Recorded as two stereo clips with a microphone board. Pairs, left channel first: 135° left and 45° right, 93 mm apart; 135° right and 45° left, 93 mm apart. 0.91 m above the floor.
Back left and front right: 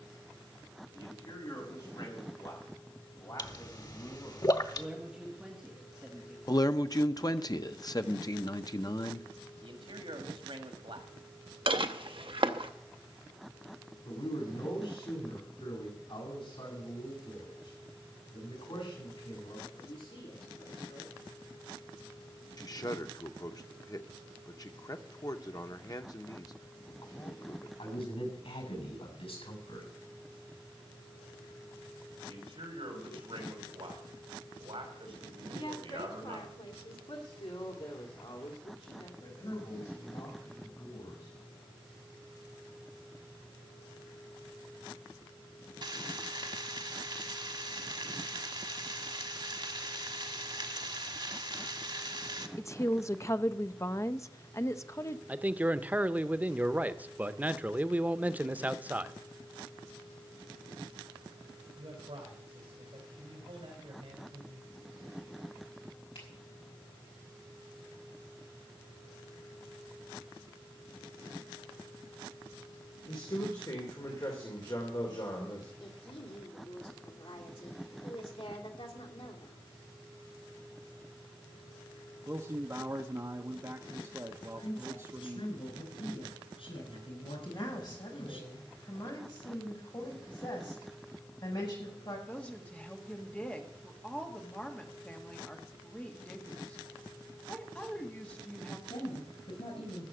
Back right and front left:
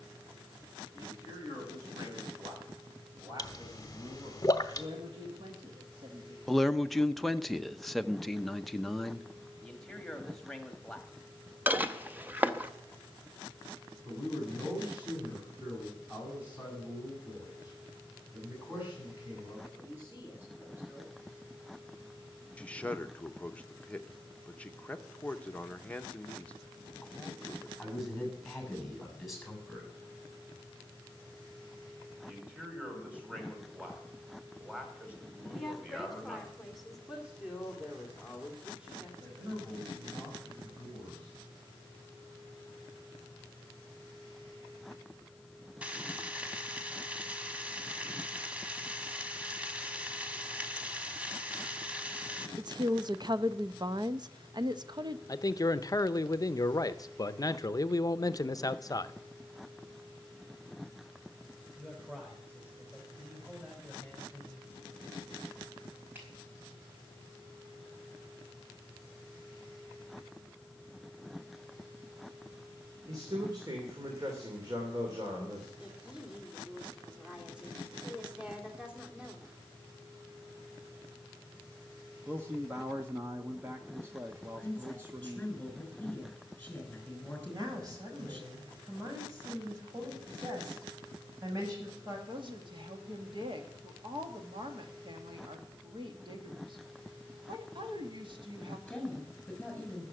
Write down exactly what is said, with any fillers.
Palermo, June twentieth, seventeen ninety-nine. The interior of this ring was black. But we were no sooner clearly out of sight of the little village than the question came up. Did you see it? She shuddered to approach the pit, but she crept towards it on her hands and knees. I was in an agony of discomfort. The interior of this ring was black. Black as the moon on the outer night. But still, there was always the chance that intervals knocked at the doors. Its hills are covered with vines, and its cottage... I think you're entirely within your rights, but naturally, we won't mention this outside. He soon changed from addressing Jean Valjean as... Who is there that does not know? Wilson, Bowers, and I went back to the sledge while the boats remained. She had nothing more to do. Now, suddenly, her mind seemed wholly possessed. I mentioned the thought those are to help him dig. For all the Marmot family are great diggers. What other use do you have them? But not even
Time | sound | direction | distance
0.9 | a man speaking | 100° left | 6.5 m
3.4 | a pop | 175° left | 0.9 m
4.8 | a man speaking | 35° left | 1.5 m
6.5 | a man speaking | 135° left | 0.6 m
9.6 | a man speaking | 50° right | 1.7 m
11.7 | dishes clattering | 25° right | 0.8 m
14.1 | a man speaking | 115° left | 7.5 m
19.7 | a man speaking | 115° left | 9.5 m
22.6 | a man speaking | 155° left | 0.9 m
27.8 | a man speaking | 135° left | 7 m
32.2 | a man speaking | 35° right | 4 m
35.5 | a woman speaking | 135° left | 2 m
37.1 | a woman speaking | 125° left | 2.5 m
39.2 | a man speaking | 115° left | 5.5 m
45.8 | frying | 30° right | 1.2 m
52.6 | a woman speaking | 80° left | 0.6 m
55.3 | a man speaking | 110° right | 0.6 m
61.8 | a man speaking | 35° right | 3.5 m
66.2 | a finger snap | 115° left | 5 m
73.1 | a man speaking | 95° left | 3 m
75.8 | a woman speaking | 125° left | 2.5 m
82.3 | a man speaking | 5° right | 0.9 m
84.4 | a woman speaking | 145° left | 5 m
87.4 | a woman speaking | 100° left | 6.5 m
92.3 | a woman speaking | 60° left | 1.9 m
98.9 | a woman speaking | 145° left | 6 m